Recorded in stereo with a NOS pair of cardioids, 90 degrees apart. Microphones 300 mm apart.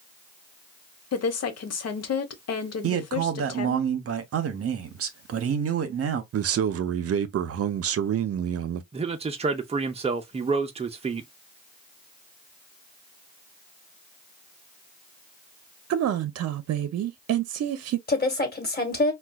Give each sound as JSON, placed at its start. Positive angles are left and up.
{"t": 1.1, "sound": "a woman speaking", "azimuth_deg": 60, "distance_m": 1.1}
{"t": 2.8, "sound": "a man speaking", "azimuth_deg": -50, "distance_m": 0.9}
{"t": 6.3, "sound": "a man speaking", "azimuth_deg": -50, "distance_m": 0.7}
{"t": 8.9, "sound": "a man speaking", "azimuth_deg": -20, "distance_m": 0.6}
{"t": 15.9, "sound": "a woman speaking", "azimuth_deg": -60, "distance_m": 0.7}
{"t": 18.1, "sound": "a woman speaking", "azimuth_deg": 30, "distance_m": 1.5}